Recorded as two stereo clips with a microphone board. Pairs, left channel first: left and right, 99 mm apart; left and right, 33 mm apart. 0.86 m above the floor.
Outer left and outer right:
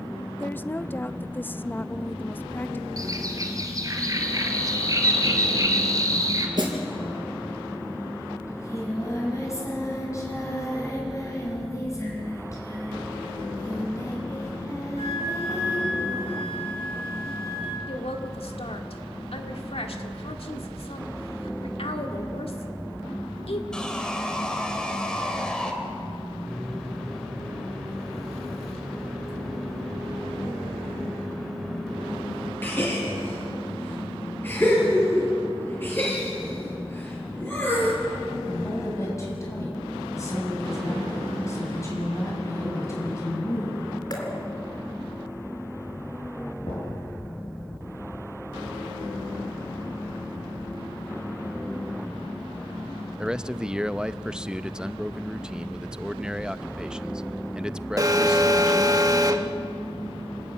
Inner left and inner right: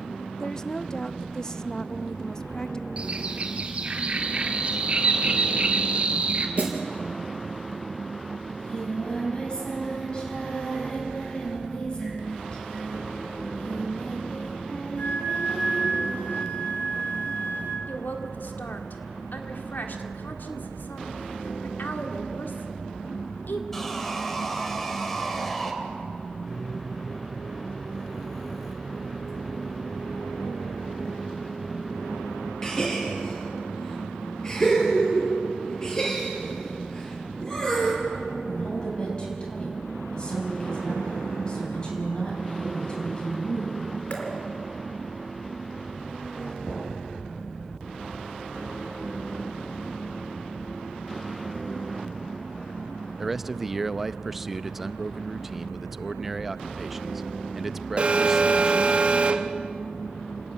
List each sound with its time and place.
0.4 s a woman speaking: 20° left (ahead or behind), 0.6 m
3.0 s a bird: 35° right (ahead or behind), 2.5 m
6.6 s a snare drum: 45° right (ahead or behind), 4 m
8.5 s singing: 30° left (ahead or behind), 5 m
15.0 s a flute: 70° left (ahead or behind), 3.5 m
17.9 s a woman speaking: 75° left (ahead or behind), 1.8 m
23.7 s sawing: 5° left (ahead or behind), 2.5 m
26.5 s a microwave: centre (ahead or behind), 3 m
32.6 s a gasp: 20° left (ahead or behind), 6 m
38.5 s a woman speaking: 30° left (ahead or behind), 7 m
44.1 s dripping: 45° left (ahead or behind), 3 m
46.6 s knocking: 90° left, 9 m
53.2 s a man speaking: 10° right (ahead or behind), 0.5 m
58.0 s an alarm: 35° right (ahead or behind), 1.1 m